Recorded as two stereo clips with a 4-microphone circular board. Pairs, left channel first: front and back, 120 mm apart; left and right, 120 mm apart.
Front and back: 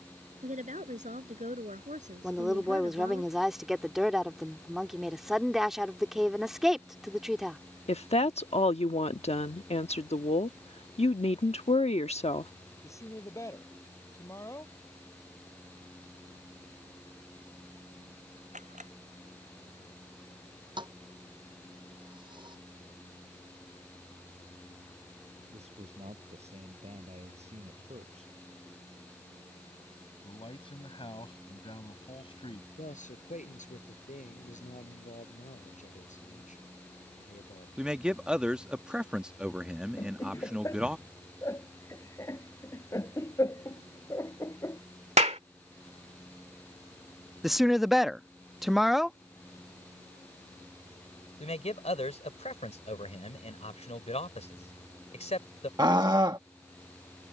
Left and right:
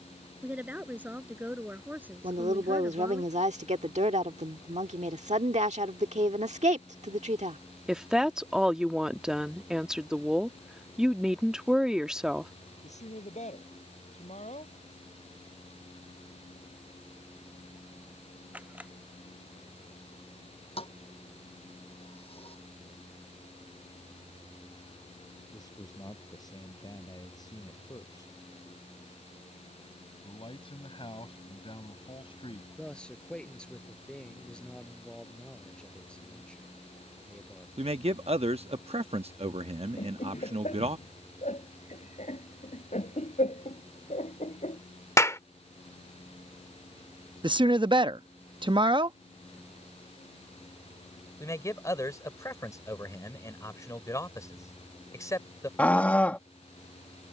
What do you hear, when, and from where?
0.4 s a woman speaking: 170° right; by 3.2 s 165° right
2.2 s a woman speaking: 95° right
7.9 s a woman speaking: 5° right
12.8 s a woman speaking: 65° left
18.5 s a camera shutter: 170° right
20.8 s a thud: 130° left
25.5 s a man speaking: 150° left
30.2 s a man speaking: 45° left
32.8 s a man speaking: 5° left
37.8 s a man speaking: 100° right
40.0 s laughter: 65° left
45.2 s a clap: 155° left
47.4 s a woman speaking: 95° right
51.4 s a man speaking: 25° left
55.8 s a scream: 160° left